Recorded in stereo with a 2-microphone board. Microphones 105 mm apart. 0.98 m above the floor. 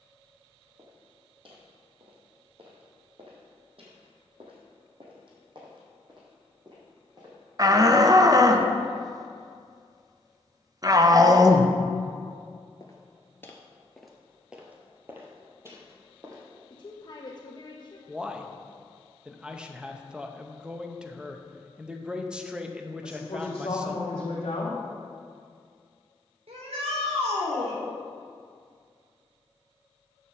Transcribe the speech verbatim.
Ah! Ah! The two pirates were very curious. Why? Then I should have thought of going to her in the great strait in which I I suppose found you saw myself. Him on his way down? No!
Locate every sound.
0.8 s footsteps: 50° right (ahead or behind), 2.5 m; by 7.3 s 40° right (ahead or behind), 3 m
7.6 s a shout: 35° right (ahead or behind), 0.7 m
12.8 s footsteps: 40° left (ahead or behind), 1.2 m; by 16.4 s 30° right (ahead or behind), 2.5 m
16.7 s a woman speaking: 40° left (ahead or behind), 0.8 m
18.1 s a man speaking: 10° right (ahead or behind), 0.7 m
23.0 s a woman speaking: 65° left (ahead or behind), 1.8 m
26.5 s a shout: 85° right, 2.5 m